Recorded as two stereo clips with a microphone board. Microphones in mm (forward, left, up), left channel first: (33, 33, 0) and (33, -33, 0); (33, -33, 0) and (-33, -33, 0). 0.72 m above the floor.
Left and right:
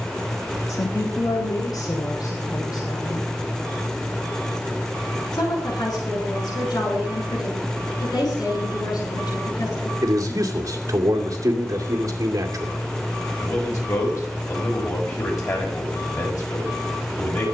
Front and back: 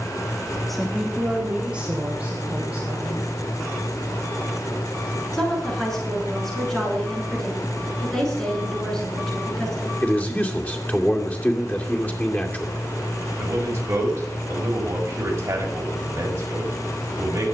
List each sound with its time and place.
0.7 s a woman speaking: 85° left, 1.1 m; by 3.3 s 115° left, 4.5 m
5.3 s a woman speaking: 85° left, 7.5 m
10.0 s a man speaking: 65° right, 2.5 m
13.4 s a man speaking: 130° left, 5 m